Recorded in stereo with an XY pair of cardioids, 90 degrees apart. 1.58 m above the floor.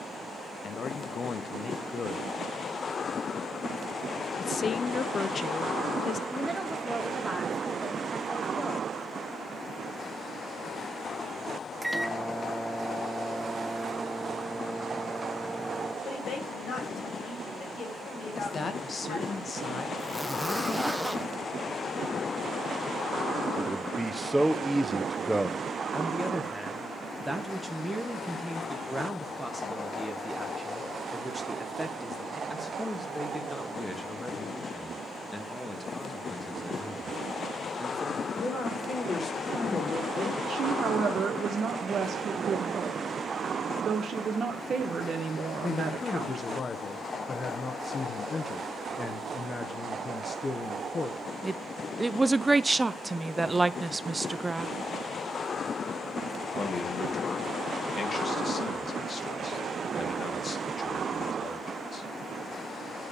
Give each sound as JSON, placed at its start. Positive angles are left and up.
{"t": 0.6, "sound": "a man speaking", "azimuth_deg": 55, "distance_m": 0.8}
{"t": 4.4, "sound": "a woman speaking", "azimuth_deg": 45, "distance_m": 0.6}
{"t": 6.3, "sound": "a woman speaking", "azimuth_deg": -5, "distance_m": 3.0}
{"t": 11.8, "sound": "a microwave", "azimuth_deg": -5, "distance_m": 0.6}
{"t": 16.1, "sound": "a woman speaking", "azimuth_deg": 65, "distance_m": 5.0}
{"t": 18.4, "sound": "a woman speaking", "azimuth_deg": 40, "distance_m": 1.8}
{"t": 20.0, "sound": "a zipper", "azimuth_deg": -5, "distance_m": 1.3}
{"t": 23.6, "sound": "a man speaking", "azimuth_deg": -10, "distance_m": 0.8}
{"t": 25.9, "sound": "a man speaking", "azimuth_deg": 0, "distance_m": 1.5}
{"t": 32.5, "sound": "a man speaking", "azimuth_deg": 15, "distance_m": 2.5}
{"t": 38.3, "sound": "a woman speaking", "azimuth_deg": 45, "distance_m": 5.0}
{"t": 40.5, "sound": "a woman speaking", "azimuth_deg": -55, "distance_m": 1.4}
{"t": 45.6, "sound": "a man speaking", "azimuth_deg": 40, "distance_m": 0.9}
{"t": 51.4, "sound": "a woman speaking", "azimuth_deg": -20, "distance_m": 0.7}
{"t": 56.5, "sound": "a man speaking", "azimuth_deg": 40, "distance_m": 2.0}